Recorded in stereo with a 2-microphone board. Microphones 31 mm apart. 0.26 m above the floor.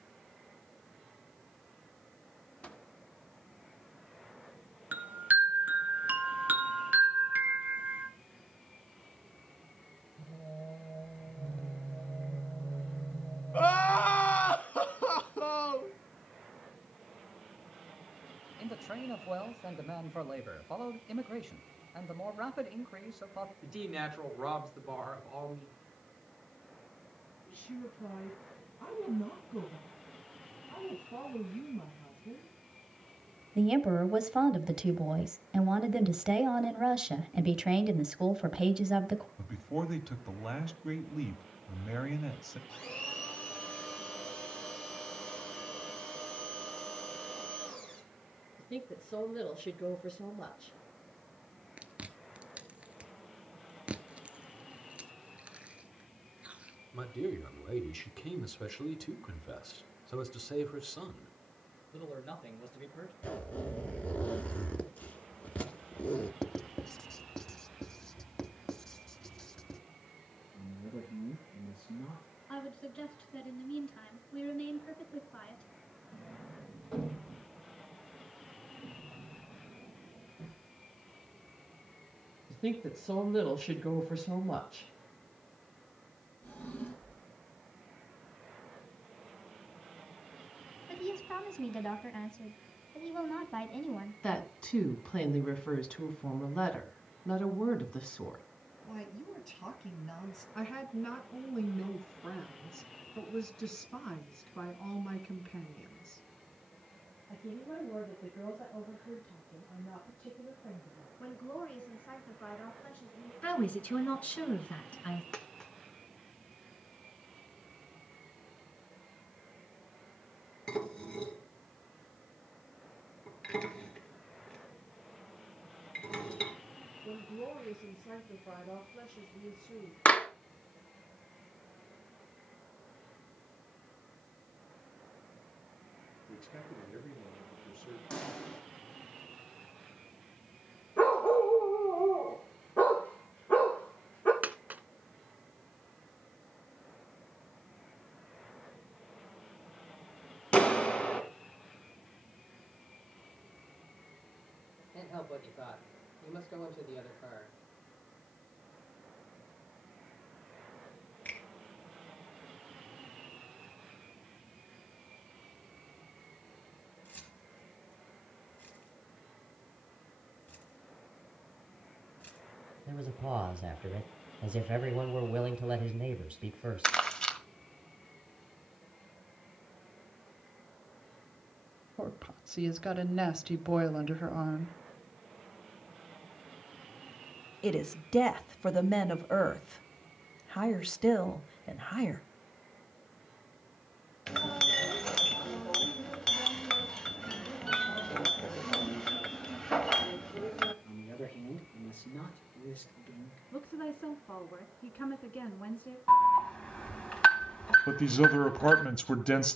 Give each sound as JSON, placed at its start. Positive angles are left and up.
{"t": 2.6, "sound": "a microwave", "side_deg": 50, "distance_m": 1.9}
{"t": 4.9, "sound": "a chime", "side_deg": -80, "distance_m": 0.9}
{"t": 10.2, "sound": "singing", "side_deg": 40, "distance_m": 2.0}
{"t": 13.5, "sound": "crying", "side_deg": 65, "distance_m": 0.7}
{"t": 18.6, "sound": "a man speaking", "side_deg": -10, "distance_m": 0.9}
{"t": 23.6, "sound": "a woman speaking", "side_deg": -20, "distance_m": 2.5}
{"t": 27.5, "sound": "a woman speaking", "side_deg": 60, "distance_m": 5.0}
{"t": 33.5, "sound": "a woman speaking", "side_deg": -25, "distance_m": 1.1}
{"t": 39.4, "sound": "a man speaking", "side_deg": 5, "distance_m": 1.5}
{"t": 42.7, "sound": "a blender", "side_deg": 30, "distance_m": 8.0}
{"t": 48.6, "sound": "a woman speaking", "side_deg": 30, "distance_m": 4.5}
{"t": 51.8, "sound": "chewing", "side_deg": -45, "distance_m": 0.8}
{"t": 56.9, "sound": "a man speaking", "side_deg": 10, "distance_m": 1.1}
{"t": 61.9, "sound": "a man speaking", "side_deg": 30, "distance_m": 4.5}
{"t": 63.2, "sound": "a zipper", "side_deg": 65, "distance_m": 2.0}
{"t": 66.4, "sound": "writing", "side_deg": 20, "distance_m": 0.7}
{"t": 70.5, "sound": "a man speaking", "side_deg": 20, "distance_m": 3.5}
{"t": 72.5, "sound": "a woman speaking", "side_deg": 30, "distance_m": 3.0}
{"t": 76.1, "sound": "a sliding door", "side_deg": 20, "distance_m": 3.5}
{"t": 82.5, "sound": "a woman speaking", "side_deg": 10, "distance_m": 1.6}
{"t": 86.4, "sound": "a drawer", "side_deg": 50, "distance_m": 4.5}
{"t": 90.9, "sound": "a woman speaking", "side_deg": 25, "distance_m": 1.6}
{"t": 94.2, "sound": "a woman speaking", "side_deg": 35, "distance_m": 3.0}
{"t": 98.8, "sound": "a woman speaking", "side_deg": 10, "distance_m": 4.5}
{"t": 100.5, "sound": "a woman speaking", "side_deg": 20, "distance_m": 3.5}
{"t": 107.3, "sound": "a woman speaking", "side_deg": 50, "distance_m": 8.0}
{"t": 111.2, "sound": "a woman speaking", "side_deg": 45, "distance_m": 3.0}
{"t": 113.4, "sound": "a woman speaking", "side_deg": 50, "distance_m": 3.0}
{"t": 115.3, "sound": "a dropped coin", "side_deg": 20, "distance_m": 1.4}
{"t": 120.7, "sound": "dishes clattering", "side_deg": 25, "distance_m": 2.5}
{"t": 127.0, "sound": "a woman speaking", "side_deg": 30, "distance_m": 5.0}
{"t": 130.1, "sound": "a clap", "side_deg": 55, "distance_m": 1.8}
{"t": 136.3, "sound": "a man speaking", "side_deg": 20, "distance_m": 6.0}
{"t": 138.1, "sound": "a pop", "side_deg": 30, "distance_m": 5.5}
{"t": 141.0, "sound": "a dog barking", "side_deg": 60, "distance_m": 3.0}
{"t": 144.4, "sound": "a dropped coin", "side_deg": -75, "distance_m": 0.8}
{"t": 150.5, "sound": "a clap", "side_deg": 40, "distance_m": 2.5}
{"t": 154.9, "sound": "a man speaking", "side_deg": 40, "distance_m": 8.0}
{"t": 161.2, "sound": "a finger snap", "side_deg": 70, "distance_m": 2.5}
{"t": 167.1, "sound": "keys jangling", "side_deg": 65, "distance_m": 4.0}
{"t": 172.9, "sound": "a man speaking", "side_deg": -40, "distance_m": 1.2}
{"t": 176.8, "sound": "crumpling", "side_deg": 30, "distance_m": 1.6}
{"t": 182.0, "sound": "a woman speaking", "side_deg": -20, "distance_m": 1.0}
{"t": 187.6, "sound": "a woman speaking", "side_deg": 20, "distance_m": 0.9}
{"t": 194.3, "sound": "a clink", "side_deg": 20, "distance_m": 0.6}
{"t": 200.8, "sound": "a man speaking", "side_deg": 55, "distance_m": 4.0}
{"t": 203.5, "sound": "a woman speaking", "side_deg": 70, "distance_m": 2.5}
{"t": 206.1, "sound": "an alarm", "side_deg": 35, "distance_m": 3.0}
{"t": 207.9, "sound": "a man speaking", "side_deg": 30, "distance_m": 1.0}